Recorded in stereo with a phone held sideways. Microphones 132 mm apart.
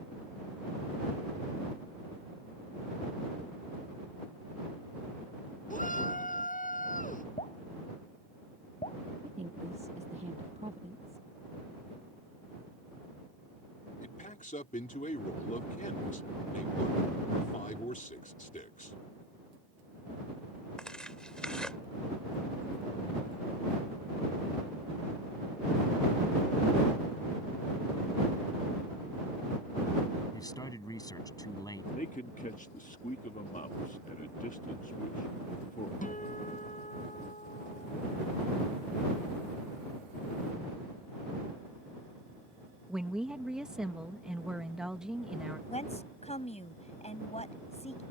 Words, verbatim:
Up into a roll of canvas, a wood, five or six sticks. You started research too late. They can catch the squeak of a mouse at a distance which, for When we had reassembled and were indulging in our Whence come you, and what seek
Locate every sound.
5.7 s a shout: 85° left; by 7.2 s 80° left
7.4 s dripping: 75° left (ahead or behind)
9.2 s a woman speaking: 55° right (ahead or behind)
14.0 s a man speaking: 75° left (ahead or behind)
20.8 s tearing paper: 5° left (ahead or behind)
30.3 s a man speaking: 30° left (ahead or behind)
31.9 s a man speaking: 75° left (ahead or behind)
36.0 s a guitar: 80° left
42.9 s a woman speaking: 5° right (ahead or behind)
45.7 s a woman speaking: 55° left (ahead or behind)